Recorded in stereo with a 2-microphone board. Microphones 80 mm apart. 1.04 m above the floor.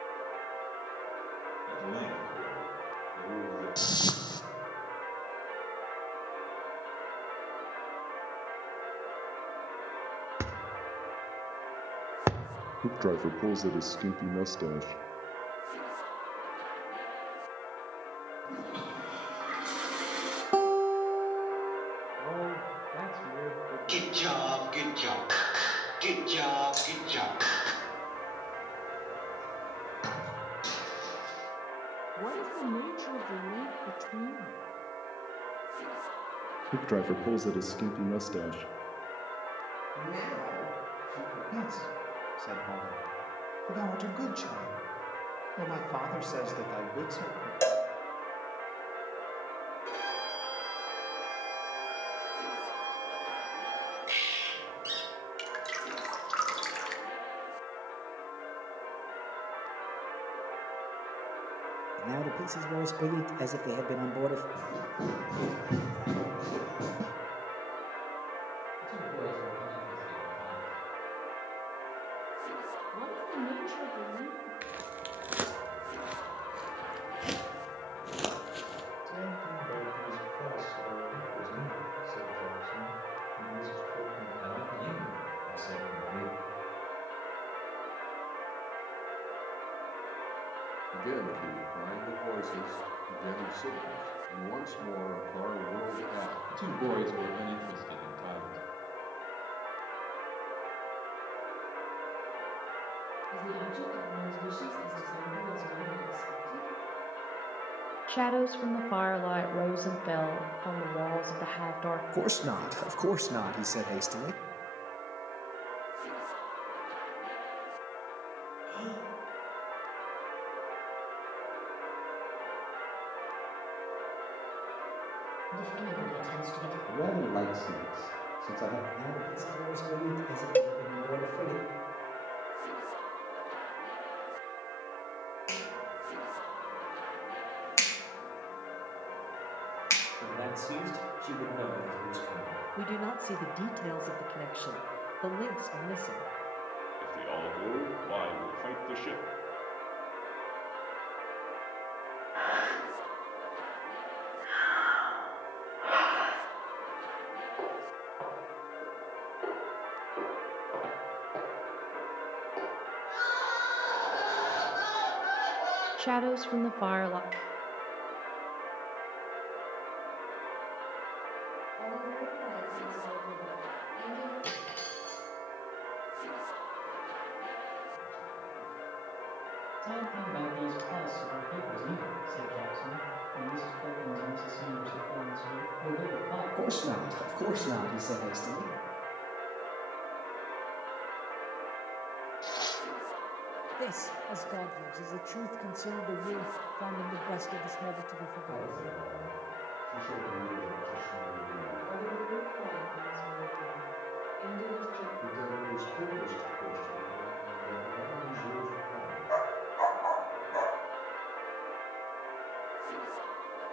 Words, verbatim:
Atlanta. Or where was that one? Hoopdriver pulls at his skimpy mustache. Oh, that's weird. Good job, good job. Good job, good job. What is the nature of the link between them? Hoopdriver pulls at his skimpy mustache. Meow. Yes, said Holly. Thou art a good child, though my father says that thy wits are crooked. And now the pieces were as brilliant as if they had been on board of... The two boys were uninterested in talking. What is the nature of the link? Talking about these costs of our people's meat, said Jackson, and Missus Portman. I don't blame you, I said quickly. Again came the crying of voices, again of signals, and once more a car whirled past. The two boys were uninterested in talking. Is the object of one's wishes as desirable as one had expected? Shadows from the firelight rose and fell upon the walls of the half-dark... Of course not, of course not, he said hastily. And if anybody attempts to get... I rather like snakes, since I have... Now the pieces were as brilliant as if they had been on board a frigate. When that ceased, she would know that he was coming. We do not see the details of the connection. The links are missing. If they all go, I will fight the ship. Shadows from the firelight. Although very quiet, he is very good. Indeed. Too far. Sad thing about these costs of our people's meat, said Jackson, when Missus Porkins and Missus Sanders had fallen asleep. Your bill of cost. Of course not, of course not, he said hastily. This, as God lives, is the truth concerning the wound found in the breast of this never to be forgotten. Oh, said Holly. She shall believe as much as she may grieve. Although very quiet, he is very good. Indeed, his gen- But then it is hopeless to question him on that long reserved point.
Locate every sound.
1.7 s a man speaking: 80° left, 6.5 m; by 3.7 s 65° left (ahead or behind), 7.5 m
3.8 s a whoosh: 65° left (ahead or behind), 0.7 m
10.4 s a thud: 35° right (ahead or behind), 0.7 m
12.8 s a man speaking: 55° right (ahead or behind), 0.6 m
18.4 s a toilet flushing: 15° right (ahead or behind), 3 m
20.5 s a guitar: 25° right (ahead or behind), 1.3 m
22.2 s a man speaking: centre (ahead or behind), 1.3 m
23.9 s singing: 10° right (ahead or behind), 2.5 m
26.7 s a camera shutter: 50° left (ahead or behind), 6.5 m
30.6 s a dropped coin: 65° left (ahead or behind), 7.5 m
32.2 s a woman speaking: 55° left (ahead or behind), 0.9 m
36.7 s a man speaking: 5° left (ahead or behind), 0.8 m
40.0 s a man speaking: 60° left (ahead or behind), 5 m
41.5 s a man speaking: 10° left (ahead or behind), 1.9 m
47.6 s a cowbell: 35° left (ahead or behind), 1.6 m
49.9 s a violin: 35° left (ahead or behind), 7.5 m
54.1 s a bird: 35° right (ahead or behind), 4.5 m
55.4 s dripping: 10° left (ahead or behind), 2 m
62.0 s a man speaking: 35° right (ahead or behind), 0.7 m
64.5 s running footsteps: 80° left, 8 m
67.0 s a snare drum: 45° right (ahead or behind), 0.5 m
68.8 s a man speaking: 10° left (ahead or behind), 6 m
72.9 s a woman speaking: 60° right (ahead or behind), 2 m
74.6 s footsteps: 25° right (ahead or behind), 1.2 m; by 78.8 s centre (ahead or behind), 2.5 m
79.1 s a man speaking: 50° left (ahead or behind), 3.5 m
84.4 s a man speaking: 25° left (ahead or behind), 6 m
90.9 s a man speaking: 50° left (ahead or behind), 1.6 m
96.5 s a man speaking: 65° right (ahead or behind), 2 m
103.3 s a woman speaking: 80° left, 7.5 m
108.1 s a woman speaking: 20° left (ahead or behind), 1.1 m
112.1 s a man speaking: 40° right (ahead or behind), 0.7 m
118.7 s a gasp: 20° right (ahead or behind), 6.5 m
125.5 s a woman speaking: 20° left (ahead or behind), 5 m
126.9 s a man speaking: 50° left (ahead or behind), 1.4 m
128.9 s a man speaking: 30° left (ahead or behind), 3.5 m
130.6 s a cowbell: 20° left (ahead or behind), 0.7 m
135.5 s a clap: 40° left (ahead or behind), 5.5 m
140.2 s a man speaking: 35° right (ahead or behind), 3 m
142.8 s a man speaking: 20° left (ahead or behind), 1.1 m
147.0 s a man speaking: 15° left (ahead or behind), 2 m
152.3 s breathing: 20° right (ahead or behind), 2 m
157.6 s footsteps: centre (ahead or behind), 7 m; by 162.7 s 10° left (ahead or behind), 4.5 m
163.1 s crying: 45° left (ahead or behind), 8 m
166.0 s a woman speaking: 10° right (ahead or behind), 0.7 m
167.3 s tapping: 10° right (ahead or behind), 6.5 m
171.8 s a woman speaking: 25° left (ahead or behind), 6.5 m
174.4 s cutlery clinking: 25° left (ahead or behind), 1.6 m
179.8 s a man speaking: 15° left (ahead or behind), 6 m
186.5 s a man speaking: 60° right (ahead or behind), 1.5 m
192.4 s tearing paper: 65° left (ahead or behind), 0.9 m
193.8 s a man speaking: 35° left (ahead or behind), 1.0 m
198.5 s a man speaking: 25° left (ahead or behind), 6.5 m
201.8 s a woman speaking: 25° left (ahead or behind), 3.5 m
205.2 s a man speaking: 45° left (ahead or behind), 6.5 m
209.3 s a dog barking: 50° left (ahead or behind), 3 m